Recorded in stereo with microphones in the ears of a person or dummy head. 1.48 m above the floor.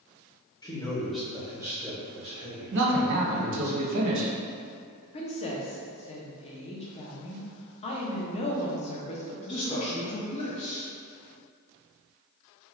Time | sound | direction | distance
0.6 | a man speaking | 15° left (ahead or behind) | 0.8 m
2.7 | a man speaking | 70° right (ahead or behind) | 0.8 m
5.1 | a woman speaking | 25° left (ahead or behind) | 0.6 m
9.4 | a man speaking | 35° left (ahead or behind) | 1.3 m